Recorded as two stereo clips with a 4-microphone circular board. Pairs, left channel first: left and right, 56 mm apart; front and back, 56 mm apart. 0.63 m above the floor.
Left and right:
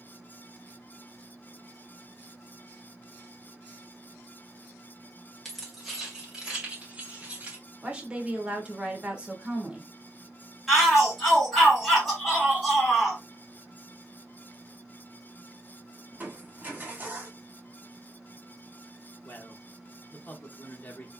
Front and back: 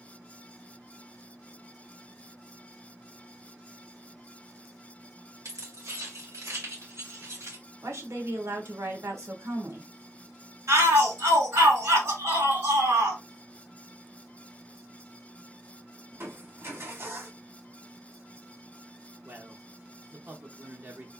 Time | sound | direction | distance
5.5 | keys jangling | 175° left | 1.8 m
7.8 | a woman speaking | 160° right | 1.5 m
10.7 | a shout | straight behind | 2.5 m
16.1 | crushing | 150° right | 2.5 m
19.2 | a man speaking | 150° left | 1.4 m